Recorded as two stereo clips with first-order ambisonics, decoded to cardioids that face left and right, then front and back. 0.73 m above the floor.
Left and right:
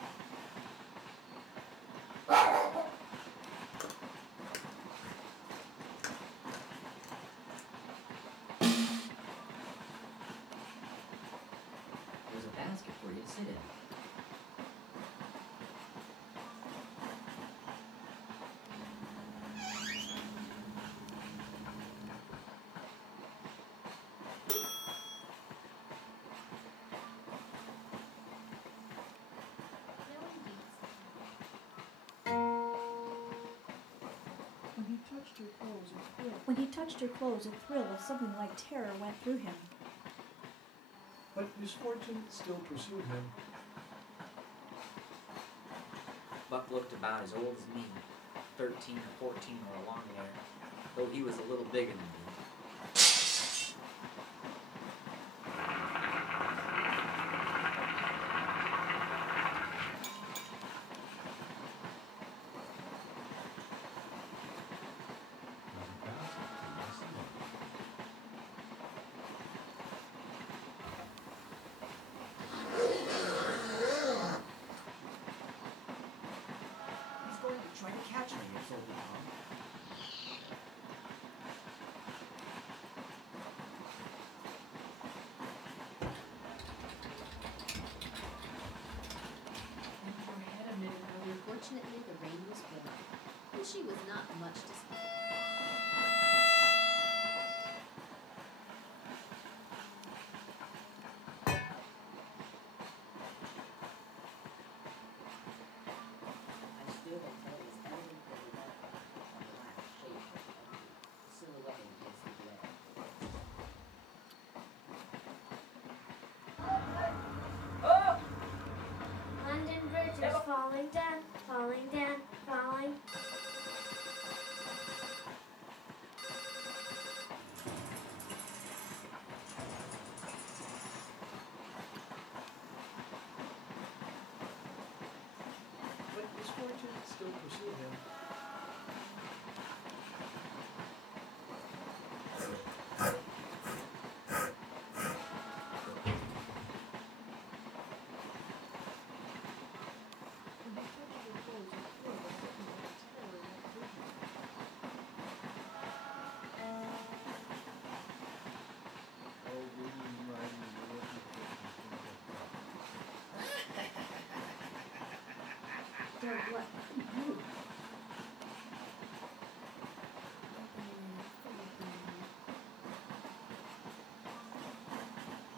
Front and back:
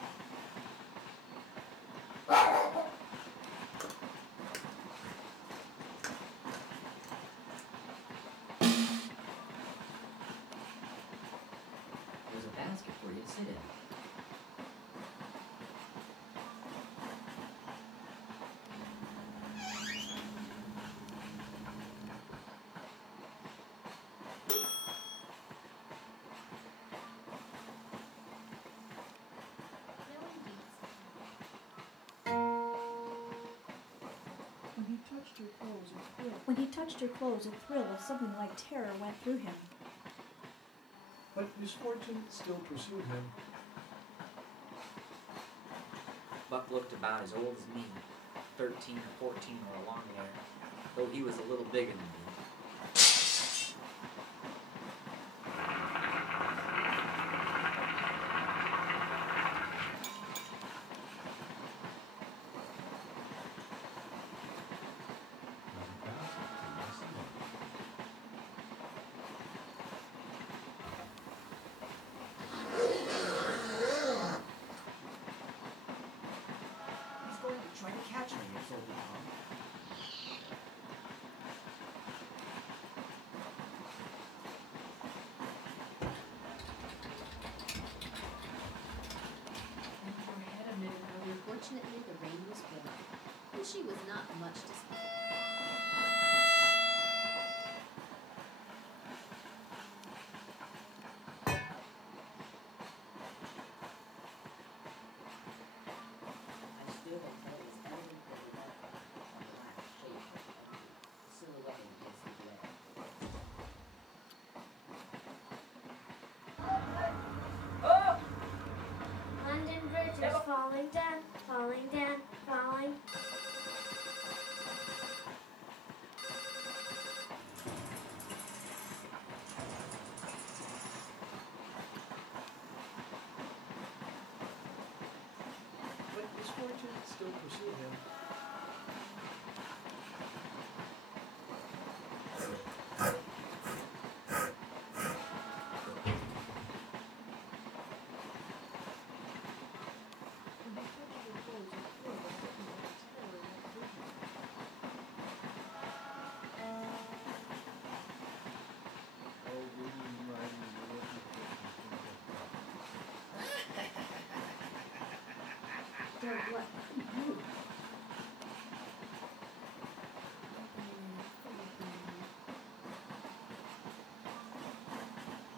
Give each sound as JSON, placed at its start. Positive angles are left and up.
{"t": 2.3, "sound": "a dog barking", "azimuth_deg": -35, "distance_m": 0.7}
{"t": 3.7, "sound": "chewing", "azimuth_deg": 85, "distance_m": 0.6}
{"t": 8.6, "sound": "a snare drum", "azimuth_deg": -155, "distance_m": 0.5}
{"t": 12.3, "sound": "a man speaking", "azimuth_deg": -15, "distance_m": 1.7}
{"t": 18.6, "sound": "a squeak", "azimuth_deg": -60, "distance_m": 1.1}
{"t": 22.3, "sound": "a dropped coin", "azimuth_deg": -5, "distance_m": 1.4}
{"t": 24.5, "sound": "a bell", "azimuth_deg": -10, "distance_m": 0.7}
{"t": 30.1, "sound": "a woman speaking", "azimuth_deg": -15, "distance_m": 1.8}
{"t": 32.3, "sound": "a guitar", "azimuth_deg": 100, "distance_m": 1.2}
{"t": 34.8, "sound": "a woman speaking", "azimuth_deg": 135, "distance_m": 1.8}
{"t": 36.5, "sound": "a woman speaking", "azimuth_deg": -15, "distance_m": 0.6}
{"t": 41.4, "sound": "a man speaking", "azimuth_deg": 20, "distance_m": 1.4}
{"t": 46.5, "sound": "a man speaking", "azimuth_deg": 130, "distance_m": 0.9}
{"t": 53.0, "sound": "breaking glass", "azimuth_deg": -20, "distance_m": 0.5}
{"t": 55.4, "sound": "boiling", "azimuth_deg": 40, "distance_m": 0.7}
{"t": 60.0, "sound": "a bell", "azimuth_deg": -145, "distance_m": 0.5}
{"t": 65.7, "sound": "a man speaking", "azimuth_deg": -45, "distance_m": 1.9}
{"t": 70.8, "sound": "a zipper", "azimuth_deg": 60, "distance_m": 1.1}
{"t": 77.2, "sound": "a man speaking", "azimuth_deg": -95, "distance_m": 1.1}
{"t": 79.7, "sound": "a squeak", "azimuth_deg": 100, "distance_m": 0.8}
{"t": 86.0, "sound": "typing on a keyboard", "azimuth_deg": -45, "distance_m": 1.4}
{"t": 90.0, "sound": "a woman speaking", "azimuth_deg": -40, "distance_m": 1.3}
{"t": 91.5, "sound": "a woman speaking", "azimuth_deg": 130, "distance_m": 0.7}
{"t": 94.9, "sound": "a violin", "azimuth_deg": 75, "distance_m": 1.8}
{"t": 101.5, "sound": "a thud", "azimuth_deg": 75, "distance_m": 0.6}
{"t": 106.8, "sound": "a man speaking", "azimuth_deg": -45, "distance_m": 1.1}
{"t": 113.2, "sound": "a pop", "azimuth_deg": 30, "distance_m": 0.8}
{"t": 116.6, "sound": "a shout", "azimuth_deg": 140, "distance_m": 1.5}
{"t": 119.4, "sound": "singing", "azimuth_deg": 30, "distance_m": 0.9}
{"t": 123.1, "sound": "a ringtone", "azimuth_deg": 15, "distance_m": 0.9}
{"t": 127.4, "sound": "keys jangling", "azimuth_deg": -55, "distance_m": 0.7}
{"t": 129.2, "sound": "keys jangling", "azimuth_deg": 145, "distance_m": 0.8}
{"t": 136.2, "sound": "a man speaking", "azimuth_deg": 140, "distance_m": 0.7}
{"t": 142.3, "sound": "sawing", "azimuth_deg": 105, "distance_m": 1.4}
{"t": 146.0, "sound": "a door slam", "azimuth_deg": -30, "distance_m": 2.0}
{"t": 150.6, "sound": "a woman speaking", "azimuth_deg": -80, "distance_m": 1.6}
{"t": 156.6, "sound": "a guitar", "azimuth_deg": 55, "distance_m": 0.5}
{"t": 159.4, "sound": "a man speaking", "azimuth_deg": 30, "distance_m": 0.5}
{"t": 163.3, "sound": "laughter", "azimuth_deg": -110, "distance_m": 0.9}
{"t": 166.2, "sound": "a woman speaking", "azimuth_deg": -80, "distance_m": 0.7}
{"t": 170.5, "sound": "a woman speaking", "azimuth_deg": -60, "distance_m": 1.6}